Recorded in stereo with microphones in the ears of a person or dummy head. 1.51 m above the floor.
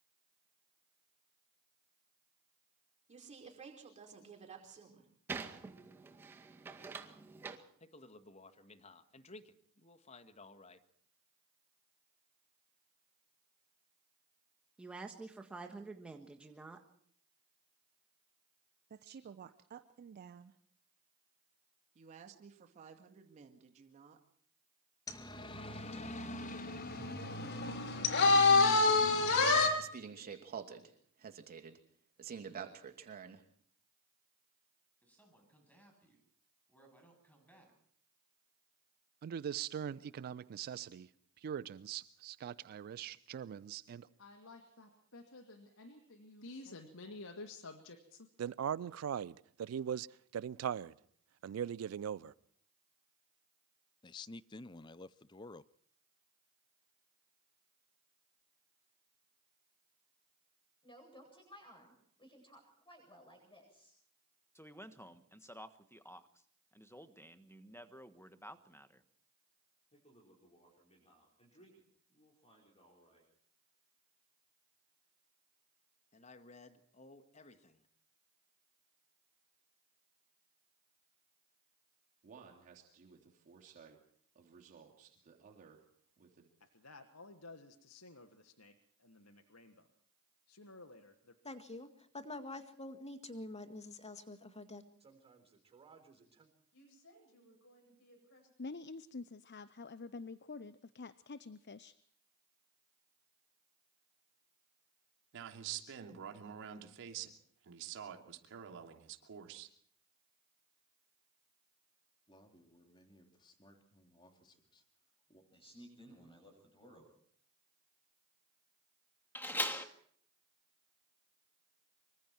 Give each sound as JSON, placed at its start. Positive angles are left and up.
{"t": 3.1, "sound": "a woman speaking", "side_deg": -35, "distance_m": 4.5}
{"t": 5.3, "sound": "a sliding door", "side_deg": -10, "distance_m": 2.0}
{"t": 7.8, "sound": "a man speaking", "side_deg": 35, "distance_m": 1.6}
{"t": 14.8, "sound": "a woman speaking", "side_deg": -5, "distance_m": 1.4}
{"t": 18.9, "sound": "a woman speaking", "side_deg": -50, "distance_m": 0.9}
{"t": 21.9, "sound": "a woman speaking", "side_deg": -40, "distance_m": 2.0}
{"t": 25.1, "sound": "a siren", "side_deg": 20, "distance_m": 2.5}
{"t": 29.8, "sound": "a man speaking", "side_deg": -45, "distance_m": 2.5}
{"t": 35.0, "sound": "a man speaking", "side_deg": 10, "distance_m": 9.0}
{"t": 39.2, "sound": "a man speaking", "side_deg": -55, "distance_m": 0.7}
{"t": 44.2, "sound": "a woman speaking", "side_deg": 75, "distance_m": 2.5}
{"t": 46.4, "sound": "a woman speaking", "side_deg": 70, "distance_m": 1.6}
{"t": 48.4, "sound": "a man speaking", "side_deg": -75, "distance_m": 0.7}
{"t": 54.0, "sound": "a man speaking", "side_deg": 25, "distance_m": 0.6}
{"t": 60.8, "sound": "a woman speaking", "side_deg": 25, "distance_m": 8.0}
{"t": 64.5, "sound": "a man speaking", "side_deg": 10, "distance_m": 1.3}
{"t": 69.9, "sound": "a man speaking", "side_deg": 35, "distance_m": 5.0}
{"t": 76.1, "sound": "a man speaking", "side_deg": 40, "distance_m": 1.5}
{"t": 82.2, "sound": "a man speaking", "side_deg": -50, "distance_m": 3.0}
{"t": 86.6, "sound": "a man speaking", "side_deg": 80, "distance_m": 1.5}
{"t": 91.5, "sound": "a woman speaking", "side_deg": 30, "distance_m": 1.6}
{"t": 95.0, "sound": "a man speaking", "side_deg": -25, "distance_m": 4.0}
{"t": 96.7, "sound": "a woman speaking", "side_deg": 70, "distance_m": 8.5}
{"t": 98.6, "sound": "a woman speaking", "side_deg": 55, "distance_m": 0.6}
{"t": 105.3, "sound": "a man speaking", "side_deg": -70, "distance_m": 3.0}
{"t": 112.3, "sound": "a man speaking", "side_deg": 25, "distance_m": 3.5}
{"t": 115.5, "sound": "a man speaking", "side_deg": 25, "distance_m": 7.0}
{"t": 119.3, "sound": "a door slam", "side_deg": 10, "distance_m": 1.6}